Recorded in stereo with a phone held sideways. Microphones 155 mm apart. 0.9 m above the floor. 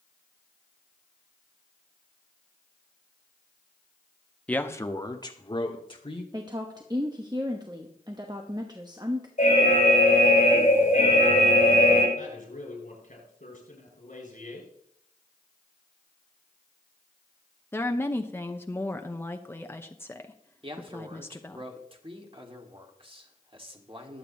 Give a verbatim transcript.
He afterwards wrote three. They talked incoherently and about matters unc. That is really what kept Thurston at the Lazy Eight. There are many things more unlikely, I should say, he replied Mister Bell. Wrote three other works, as sublime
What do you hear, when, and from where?
4.5 s a man speaking: 10° left (ahead or behind), 0.8 m; by 6.2 s 35° left (ahead or behind), 2.5 m
6.3 s a woman speaking: 30° right (ahead or behind), 1.1 m
9.4 s an alarm: 60° left (ahead or behind), 6 m
12.2 s a man speaking: 65° left (ahead or behind), 7.5 m
17.7 s a woman speaking: 15° left (ahead or behind), 0.7 m
20.6 s a man speaking: 35° right (ahead or behind), 2 m